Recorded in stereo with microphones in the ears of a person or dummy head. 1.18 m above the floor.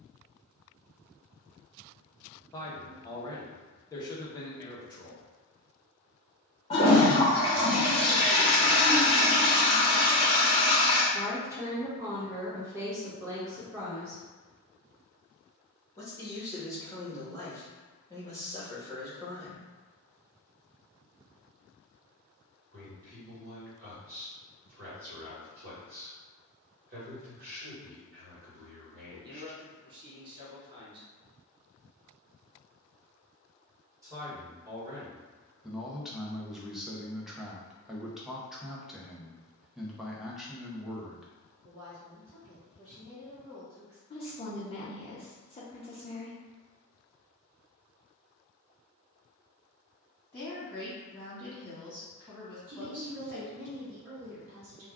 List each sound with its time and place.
2.5 s a man speaking: 20° left (ahead or behind), 0.8 m
6.7 s a toilet flushing: 30° left (ahead or behind), 0.9 m
11.1 s a woman speaking: 15° right (ahead or behind), 1.1 m
16.0 s a man speaking: 15° left (ahead or behind), 1.1 m
22.7 s a man speaking: 50° right (ahead or behind), 1.3 m
29.1 s a man speaking: 25° right (ahead or behind), 1.0 m
34.0 s a man speaking: 15° right (ahead or behind), 1.2 m
35.6 s a man speaking: centre (ahead or behind), 0.5 m
41.6 s a woman speaking: 5° right (ahead or behind), 0.7 m
44.1 s a woman speaking: 30° left (ahead or behind), 0.7 m
50.3 s a woman speaking: 15° left (ahead or behind), 1.6 m
52.7 s a woman speaking: 70° right (ahead or behind), 1.2 m